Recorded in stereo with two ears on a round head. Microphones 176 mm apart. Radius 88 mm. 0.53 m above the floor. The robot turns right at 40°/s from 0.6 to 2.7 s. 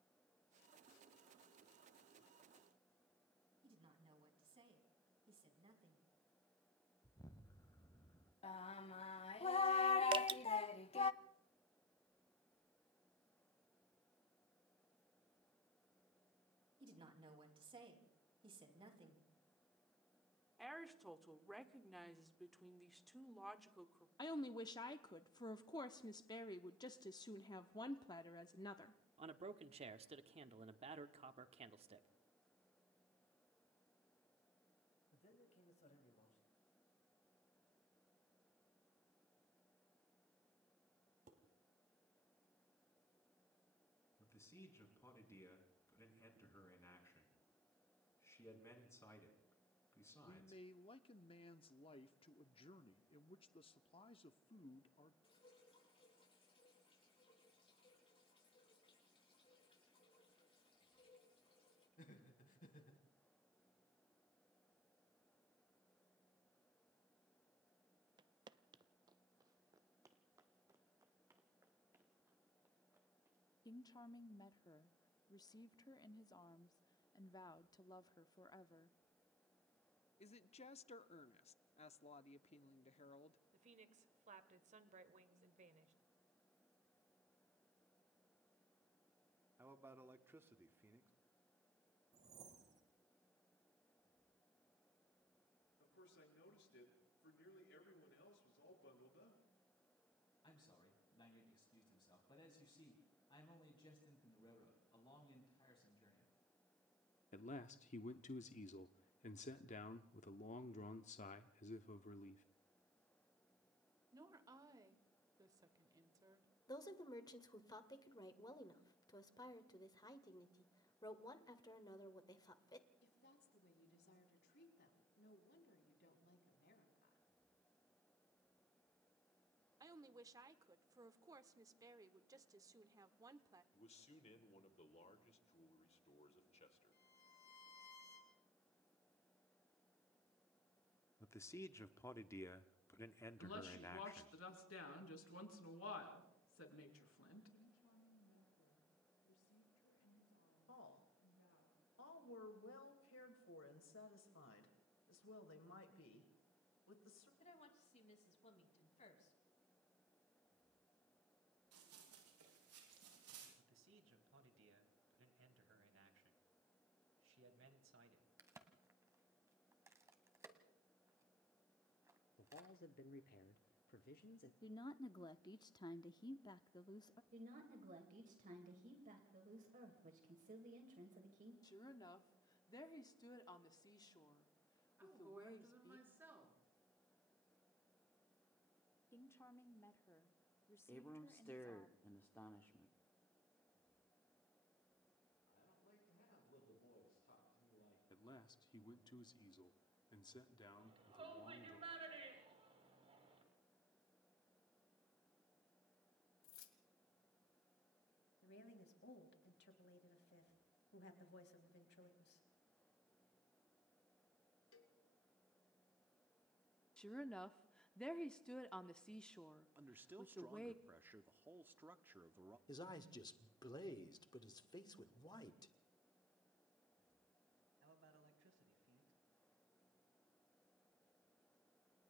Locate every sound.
3.6 s a woman speaking: 30° right (ahead or behind), 4 m
7.0 s an explosion: 20° left (ahead or behind), 0.9 m
8.4 s singing: 30° left (ahead or behind), 0.7 m
10.1 s dripping: 25° right (ahead or behind), 0.5 m
16.8 s a woman speaking: 25° right (ahead or behind), 4.5 m
20.6 s a woman speaking: centre (ahead or behind), 1.5 m
24.2 s a woman speaking: 20° left (ahead or behind), 0.8 m
29.2 s a man speaking: 30° right (ahead or behind), 1.2 m
35.1 s a man speaking: 35° left (ahead or behind), 2.5 m
41.3 s dishes clattering: 40° right (ahead or behind), 2 m
44.2 s a man speaking: 15° left (ahead or behind), 4.5 m
50.2 s a man speaking: 30° left (ahead or behind), 0.8 m
55.2 s dripping: 30° left (ahead or behind), 9 m
62.0 s laughter: 40° left (ahead or behind), 3.5 m
68.2 s footsteps: 25° right (ahead or behind), 0.5 m; by 73.5 s 10° right (ahead or behind), 3 m
73.7 s a woman speaking: 20° left (ahead or behind), 0.7 m
80.2 s a woman speaking: 30° left (ahead or behind), 0.7 m
83.5 s a woman speaking: 40° right (ahead or behind), 1.9 m
89.6 s a man speaking: 10° right (ahead or behind), 1.3 m
92.1 s a whoosh: 35° right (ahead or behind), 3 m
95.8 s a man speaking: 65° left (ahead or behind), 7.5 m
100.4 s a man speaking: 25° left (ahead or behind), 3.5 m
107.3 s a man speaking: 35° left (ahead or behind), 0.8 m
114.1 s a woman speaking: 20° right (ahead or behind), 1.7 m
116.7 s a woman speaking: 20° left (ahead or behind), 1.8 m
123.0 s a woman speaking: 55° left (ahead or behind), 5 m
129.8 s a woman speaking: 20° right (ahead or behind), 1.2 m
133.7 s a man speaking: 35° left (ahead or behind), 2.5 m
136.9 s a violin: 55° left (ahead or behind), 5 m
141.2 s a man speaking: 15° left (ahead or behind), 0.9 m
143.4 s a woman speaking: 75° left (ahead or behind), 5.5 m
147.5 s a woman speaking: 85° left, 8 m
150.7 s a woman speaking: 70° left (ahead or behind), 3 m
157.4 s a woman speaking: 35° left (ahead or behind), 4.5 m
161.7 s running footsteps: 85° right, 8.5 m
163.6 s a man speaking: 70° right (ahead or behind), 3 m
168.4 s a crack: 15° right (ahead or behind), 1.9 m
172.4 s a man speaking: 50° left (ahead or behind), 1.0 m
174.6 s a woman speaking: 20° left (ahead or behind), 0.7 m
177.3 s a woman speaking: 40° right (ahead or behind), 2.5 m
181.6 s a woman speaking: 20° left (ahead or behind), 1.4 m
185.0 s a woman speaking: 10° right (ahead or behind), 7.5 m
189.1 s a woman speaking: 15° left (ahead or behind), 1.0 m
190.9 s a man speaking: 10° left (ahead or behind), 1.0 m
195.5 s a man speaking: 50° left (ahead or behind), 6 m
198.1 s a man speaking: 20° left (ahead or behind), 1.3 m
200.8 s a shout: 30° right (ahead or behind), 8.5 m
206.4 s keys jangling: 70° left (ahead or behind), 2.5 m
208.4 s a woman speaking: 60° left (ahead or behind), 4 m
214.7 s a cowbell: 80° left, 2.5 m
217.0 s a woman speaking: 5° left (ahead or behind), 0.8 m
219.8 s a man speaking: 10° right (ahead or behind), 0.9 m
222.7 s a man speaking: 20° left (ahead or behind), 1.6 m
227.8 s a man speaking: 70° right (ahead or behind), 3.5 m